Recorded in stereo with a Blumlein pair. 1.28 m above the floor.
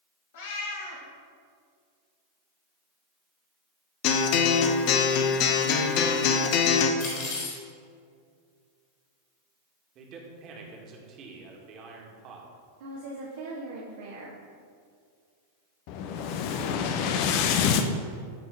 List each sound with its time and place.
0.3 s a cat meowing: 55° left, 2 m
4.0 s a guitar: 40° left, 1.0 m
7.0 s cutlery clinking: 40° left, 3 m
9.9 s a man speaking: 35° right, 2 m
12.8 s a woman speaking: 55° right, 1.4 m
15.9 s an explosion: 45° left, 0.7 m